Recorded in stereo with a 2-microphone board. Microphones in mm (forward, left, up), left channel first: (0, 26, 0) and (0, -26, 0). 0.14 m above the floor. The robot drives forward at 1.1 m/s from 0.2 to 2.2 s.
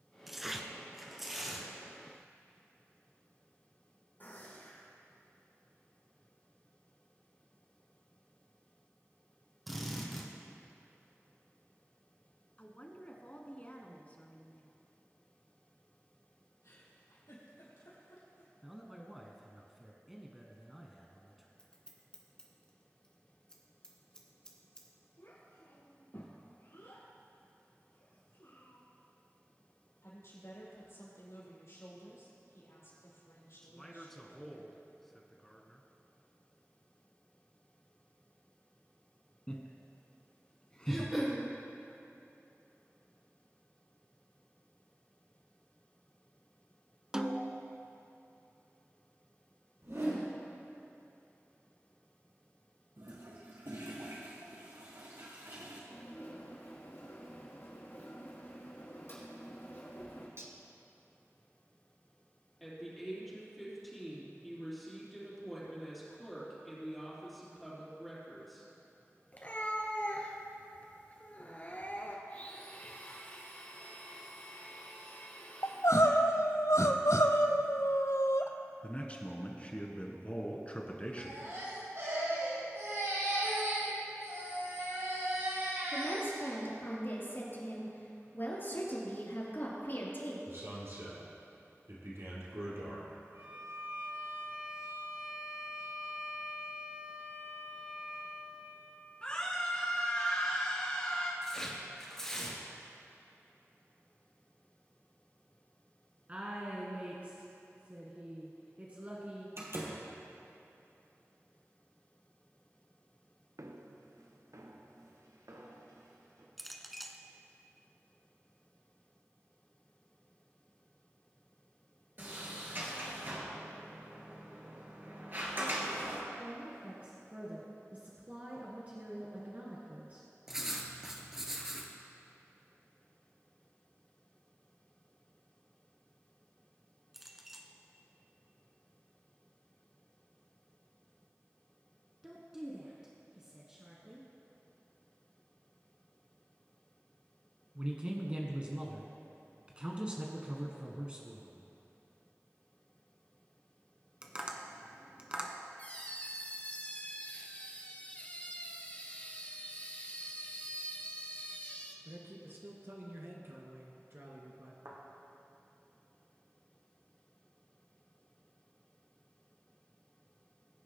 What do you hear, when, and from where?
0.3 s tearing paper: 5° right (ahead or behind), 0.8 m; by 1.7 s centre (ahead or behind), 2 m
4.2 s a gunshot: 40° left (ahead or behind), 4 m
9.7 s a drill: centre (ahead or behind), 2 m
12.6 s a woman speaking: 30° left (ahead or behind), 1.2 m
16.6 s a giggle: 75° left (ahead or behind), 3.5 m
18.6 s a man speaking: 5° right (ahead or behind), 1.0 m
21.6 s scissors: 15° left (ahead or behind), 1.7 m
25.2 s a child speaking: 70° left (ahead or behind), 3 m
30.0 s a woman speaking: 65° left (ahead or behind), 4 m
33.6 s a man speaking: 5° left (ahead or behind), 1.4 m
39.5 s laughter: 20° left (ahead or behind), 1.1 m
40.9 s throat clearing: centre (ahead or behind), 3.5 m
47.1 s a snare drum: 15° right (ahead or behind), 0.6 m
49.8 s a whoosh: 65° right (ahead or behind), 4.5 m
53.0 s a toilet flushing: 70° right (ahead or behind), 2.5 m
55.9 s dishes clattering: 50° left (ahead or behind), 4.5 m
60.4 s cutlery clinking: 55° right (ahead or behind), 1.2 m
62.6 s a woman speaking: centre (ahead or behind), 3.5 m
69.3 s a cat meowing: 30° left (ahead or behind), 1.6 m
72.3 s a blender: 40° left (ahead or behind), 4.5 m
75.6 s crying: 75° left (ahead or behind), 0.8 m
78.8 s a man speaking: 25° left (ahead or behind), 1.5 m
81.2 s a baby crying: 60° right (ahead or behind), 4 m
85.9 s a woman speaking: 45° left (ahead or behind), 3 m
90.5 s a man speaking: 55° right (ahead or behind), 4.5 m
93.3 s a violin: 50° right (ahead or behind), 2.5 m
99.2 s a scream: 20° left (ahead or behind), 1.5 m
101.4 s tearing paper: 10° left (ahead or behind), 2.5 m
106.3 s a woman speaking: 25° right (ahead or behind), 1.4 m
109.6 s a door slam: 60° right (ahead or behind), 2.5 m
113.6 s footsteps: 85° right, 1.2 m; by 116.5 s 90° right, 3 m
116.6 s a clink: centre (ahead or behind), 0.8 m
122.2 s a sliding door: 40° right (ahead or behind), 2 m
126.3 s a woman speaking: 30° right (ahead or behind), 1.7 m
130.5 s writing: 10° right (ahead or behind), 1.7 m
137.1 s a clink: 5° right (ahead or behind), 1.1 m
142.2 s a woman speaking: 10° right (ahead or behind), 1.4 m
147.8 s a man speaking: 20° right (ahead or behind), 1.2 m
154.2 s tapping: 20° right (ahead or behind), 1.2 m
155.8 s a squeak: 30° left (ahead or behind), 1.2 m
162.1 s a man speaking: 50° right (ahead or behind), 2.0 m
164.8 s a thud: 60° right (ahead or behind), 3 m